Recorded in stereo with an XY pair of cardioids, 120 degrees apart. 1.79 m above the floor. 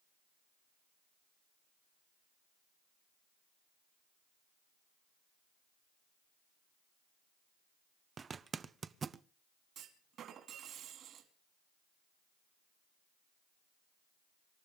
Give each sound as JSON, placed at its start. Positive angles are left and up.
{"t": 8.2, "sound": "a zipper", "azimuth_deg": -30, "distance_m": 0.8}
{"t": 9.8, "sound": "a clunk", "azimuth_deg": -60, "distance_m": 4.0}